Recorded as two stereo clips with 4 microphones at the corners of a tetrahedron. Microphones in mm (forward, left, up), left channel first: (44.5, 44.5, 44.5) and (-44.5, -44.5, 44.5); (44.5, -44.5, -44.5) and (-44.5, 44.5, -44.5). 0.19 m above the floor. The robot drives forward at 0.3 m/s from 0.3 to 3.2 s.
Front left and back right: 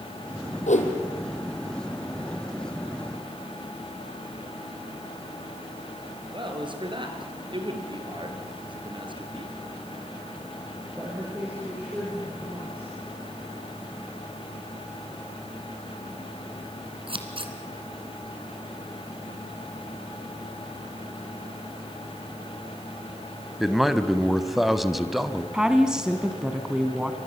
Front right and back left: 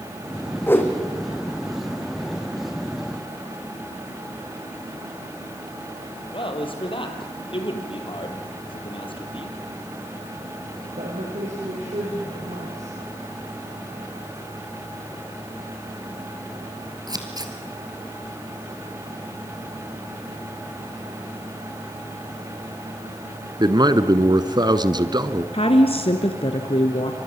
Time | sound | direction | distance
0.7 | a whoosh | 25° left | 3 m
6.3 | a man speaking | 90° right | 3.5 m
11.0 | a woman speaking | 150° left | 5.5 m
17.1 | scissors | 170° right | 2.5 m
23.6 | a man speaking | 135° left | 1.2 m
25.5 | a woman speaking | 50° right | 1.6 m